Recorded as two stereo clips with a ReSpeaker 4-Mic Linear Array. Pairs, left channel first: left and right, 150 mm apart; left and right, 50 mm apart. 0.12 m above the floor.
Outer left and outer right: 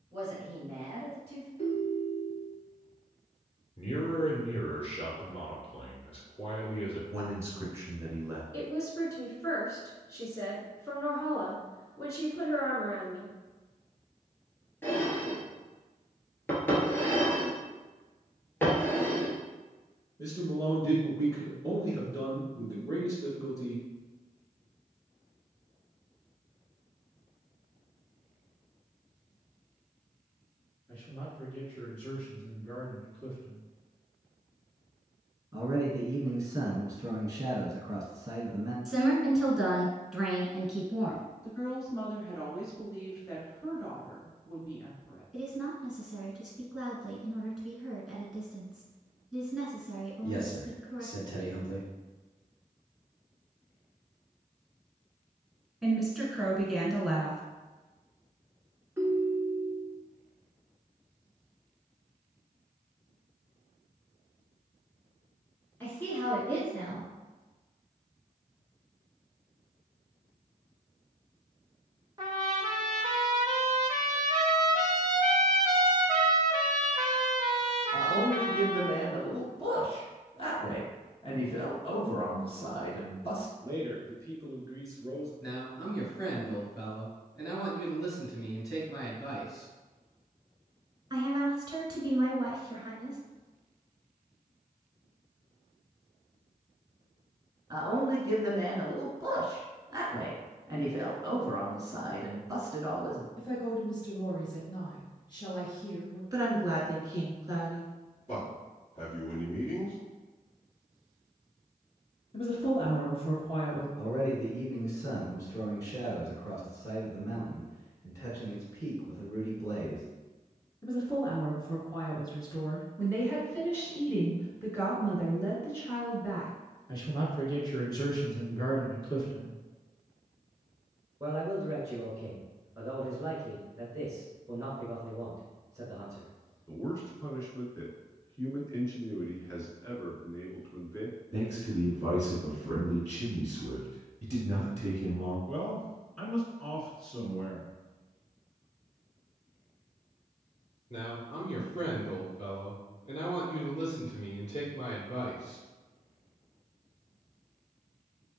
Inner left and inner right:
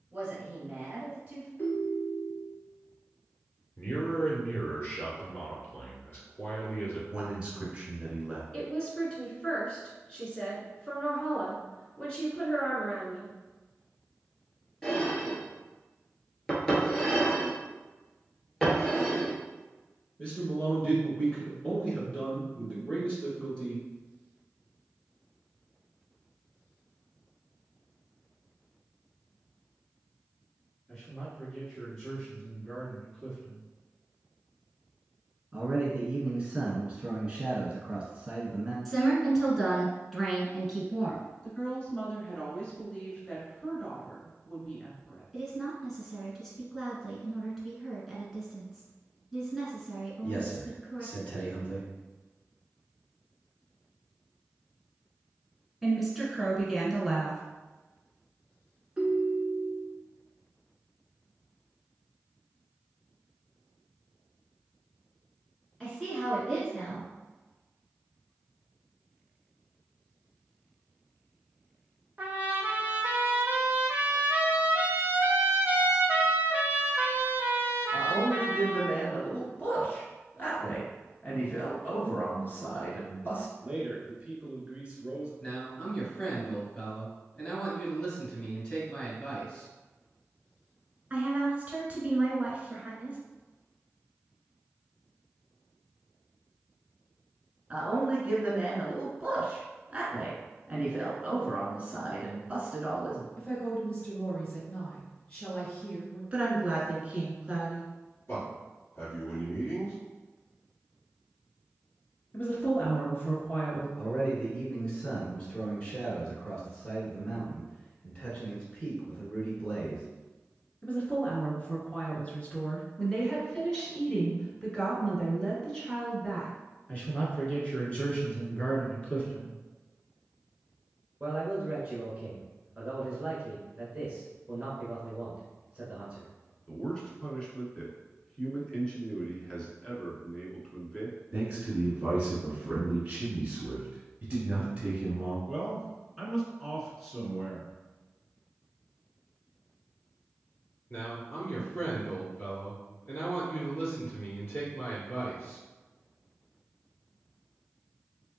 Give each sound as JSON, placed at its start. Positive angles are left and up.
{"t": 0.1, "sound": "a woman speaking", "side_deg": -20, "distance_m": 1.5}
{"t": 1.6, "sound": "a ringtone", "side_deg": 45, "distance_m": 1.1}
{"t": 3.8, "sound": "a man speaking", "side_deg": 45, "distance_m": 1.7}
{"t": 7.1, "sound": "a man speaking", "side_deg": -20, "distance_m": 1.2}
{"t": 8.5, "sound": "a woman speaking", "side_deg": 20, "distance_m": 1.5}
{"t": 14.8, "sound": "dishes clattering", "side_deg": 15, "distance_m": 1.4}
{"t": 20.2, "sound": "a man speaking", "side_deg": 25, "distance_m": 1.7}
{"t": 30.9, "sound": "a man speaking", "side_deg": 10, "distance_m": 1.8}
{"t": 35.5, "sound": "a man speaking", "side_deg": -25, "distance_m": 1.1}
{"t": 38.9, "sound": "a woman speaking", "side_deg": 0, "distance_m": 1.3}
{"t": 41.4, "sound": "a woman speaking", "side_deg": 25, "distance_m": 1.7}
{"t": 45.3, "sound": "a woman speaking", "side_deg": 0, "distance_m": 1.6}
{"t": 50.2, "sound": "a man speaking", "side_deg": 30, "distance_m": 1.8}
{"t": 55.8, "sound": "a woman speaking", "side_deg": 0, "distance_m": 1.1}
{"t": 59.0, "sound": "a ringtone", "side_deg": -15, "distance_m": 0.9}
{"t": 65.8, "sound": "a woman speaking", "side_deg": 15, "distance_m": 1.4}
{"t": 72.2, "sound": "a trumpet", "side_deg": -25, "distance_m": 0.7}
{"t": 77.9, "sound": "a man speaking", "side_deg": 40, "distance_m": 1.5}
{"t": 83.6, "sound": "a man speaking", "side_deg": -25, "distance_m": 1.2}
{"t": 85.4, "sound": "a man speaking", "side_deg": 25, "distance_m": 1.6}
{"t": 91.1, "sound": "a woman speaking", "side_deg": -30, "distance_m": 1.2}
{"t": 97.7, "sound": "a man speaking", "side_deg": -25, "distance_m": 1.3}
{"t": 103.4, "sound": "a woman speaking", "side_deg": 30, "distance_m": 1.8}
{"t": 106.3, "sound": "a woman speaking", "side_deg": -25, "distance_m": 1.1}
{"t": 108.3, "sound": "a man speaking", "side_deg": 45, "distance_m": 1.8}
{"t": 112.3, "sound": "a woman speaking", "side_deg": 40, "distance_m": 1.5}
{"t": 114.0, "sound": "a man speaking", "side_deg": 25, "distance_m": 1.2}
{"t": 120.8, "sound": "a woman speaking", "side_deg": 30, "distance_m": 1.3}
{"t": 123.0, "sound": "a woman speaking", "side_deg": 15, "distance_m": 1.4}
{"t": 126.9, "sound": "a man speaking", "side_deg": 30, "distance_m": 1.4}
{"t": 131.2, "sound": "a man speaking", "side_deg": -20, "distance_m": 1.2}
{"t": 136.7, "sound": "a man speaking", "side_deg": 20, "distance_m": 1.1}
{"t": 141.3, "sound": "a man speaking", "side_deg": -20, "distance_m": 1.5}
{"t": 145.5, "sound": "a man speaking", "side_deg": 5, "distance_m": 1.1}
{"t": 150.9, "sound": "a man speaking", "side_deg": 50, "distance_m": 1.7}